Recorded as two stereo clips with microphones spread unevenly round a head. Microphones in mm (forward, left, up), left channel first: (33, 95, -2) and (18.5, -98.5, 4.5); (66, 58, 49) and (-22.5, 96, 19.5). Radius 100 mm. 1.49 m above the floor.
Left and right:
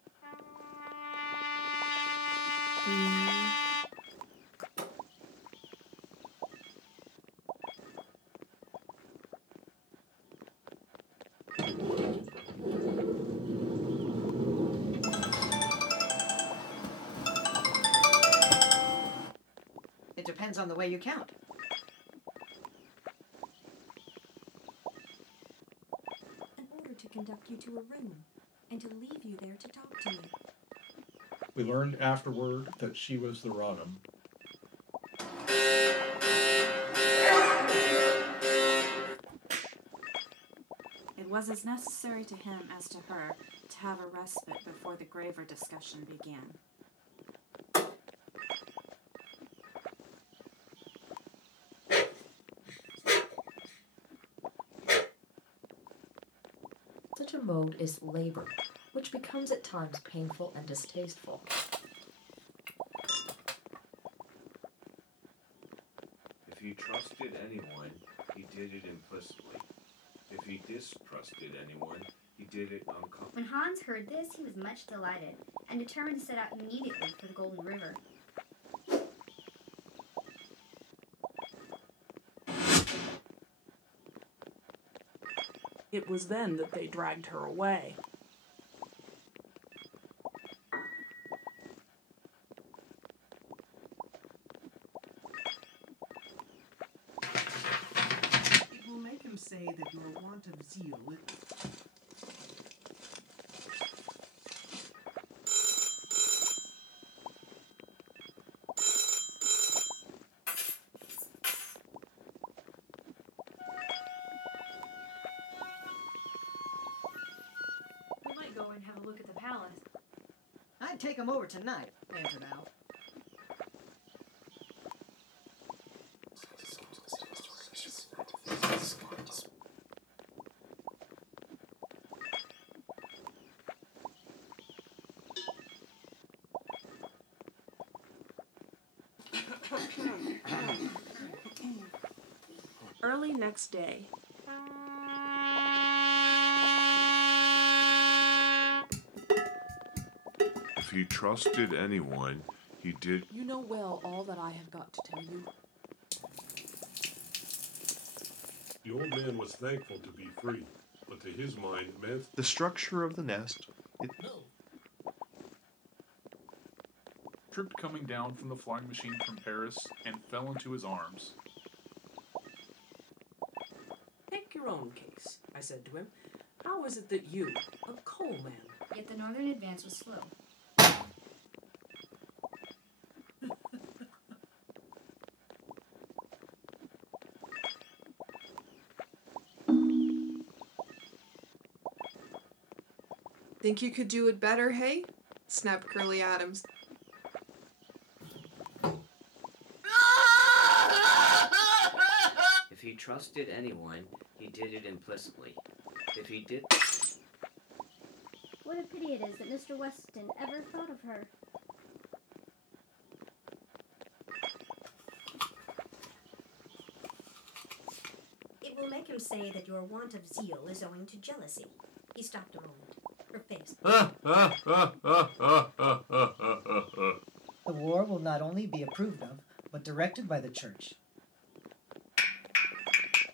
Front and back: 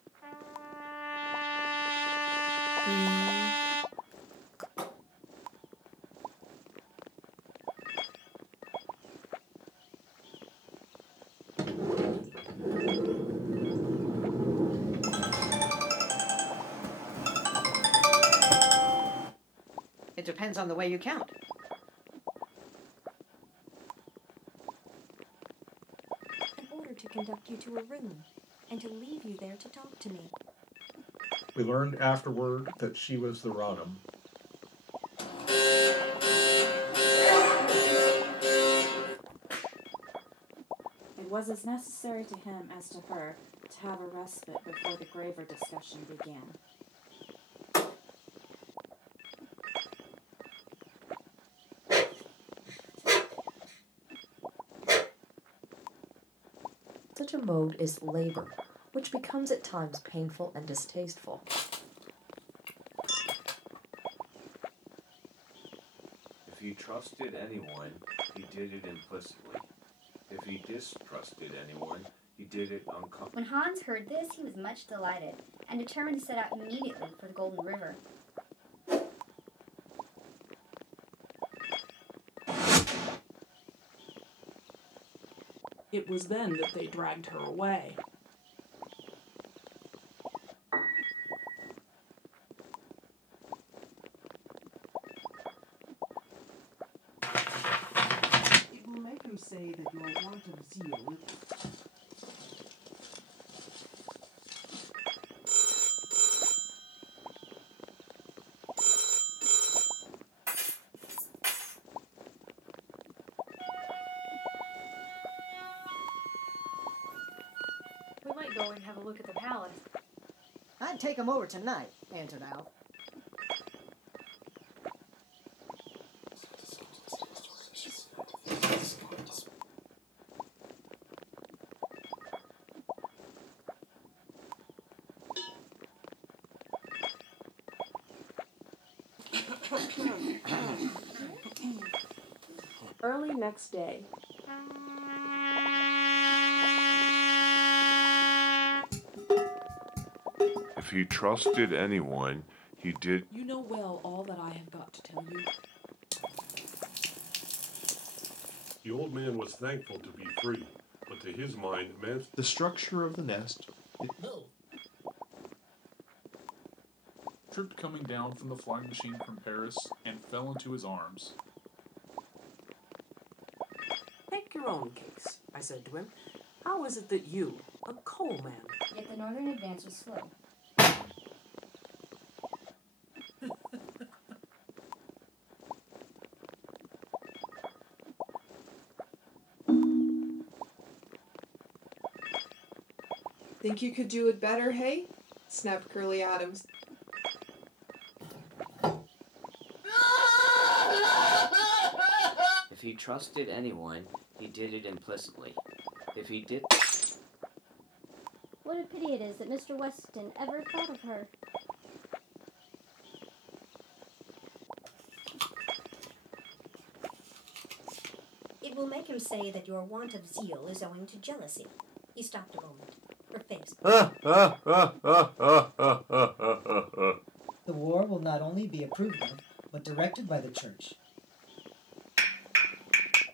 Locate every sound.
0.2 s a trumpet: 85° left, 3 m
2.8 s a woman speaking: 55° left, 0.6 m
4.8 s a thud: 105° right, 1.6 m
11.6 s a sliding door: 155° right, 0.6 m
15.0 s a ringtone: 90° left, 1.0 m
20.2 s a woman speaking: 80° left, 1.7 m
26.6 s a woman speaking: 80° left, 1.2 m
31.6 s a man speaking: 30° left, 1.4 m
35.2 s an alarm: straight ahead, 0.8 m
39.3 s a crack: 70° right, 0.5 m
41.2 s a woman speaking: 95° right, 0.6 m
47.7 s a thud: 10° left, 1.5 m
51.9 s a dog barking: 95° left, 1.9 m
57.2 s a woman speaking: 95° left, 1.3 m
61.5 s crushing: 10° right, 1.3 m
63.1 s a clink: straight ahead, 1.2 m
66.5 s a man speaking: 100° left, 2 m
73.3 s a woman speaking: 115° left, 2.5 m
78.9 s a whoosh: 90° left, 2 m
82.5 s a whoosh: 95° left, 2.5 m
85.9 s a woman speaking: 15° right, 1.0 m
90.7 s a piano: 120° left, 1.2 m
97.2 s tearing paper: 45° left, 1.0 m
98.7 s a woman speaking: 125° right, 0.9 m
101.3 s a drawer: 10° right, 1.2 m
105.5 s a phone ringing: 140° right, 0.7 m
110.5 s keys jangling: 90° left, 2.0 m
113.6 s a flute: 130° left, 2 m
118.2 s a woman speaking: 80° left, 2.5 m
120.8 s a man speaking: 110° left, 0.8 m
126.4 s whispering: 5° right, 1.4 m
128.5 s a rattle: 170° left, 0.7 m
135.4 s a cowbell: 80° left, 1.0 m
139.2 s throat clearing: 155° left, 0.6 m
143.0 s a woman speaking: 95° right, 0.7 m
144.5 s a trumpet: 30° right, 0.7 m
148.9 s dishes clattering: 120° right, 1.1 m
150.8 s a man speaking: 75° left, 0.5 m
153.3 s a woman speaking: 25° right, 0.7 m
156.1 s dripping: 50° left, 1.9 m
158.8 s a man speaking: 80° left, 3 m
162.4 s a man speaking: 10° right, 0.6 m
164.2 s a man speaking: 105° left, 3 m
167.5 s a man speaking: 5° left, 0.9 m
174.3 s a woman speaking: 45° left, 1.4 m
178.9 s a woman speaking: 125° right, 0.8 m
180.8 s knocking: 45° right, 0.6 m
183.4 s a giggle: 70° left, 1.4 m
189.7 s a ringtone: 10° right, 0.7 m
193.6 s a woman speaking: 65° right, 0.7 m
198.2 s a doorbell: 110° left, 3 m
199.8 s crying: 90° right, 0.7 m
202.7 s a man speaking: 130° left, 1.0 m
206.7 s breaking glass: 115° left, 3 m
208.7 s a woman speaking: 135° left, 0.6 m
214.9 s chewing: 170° left, 0.7 m
218.6 s a woman speaking: 120° left, 1.7 m
223.8 s laughter: 95° left, 0.9 m
227.7 s a man speaking: straight ahead, 1.6 m
232.2 s a clap: 95° left, 1.9 m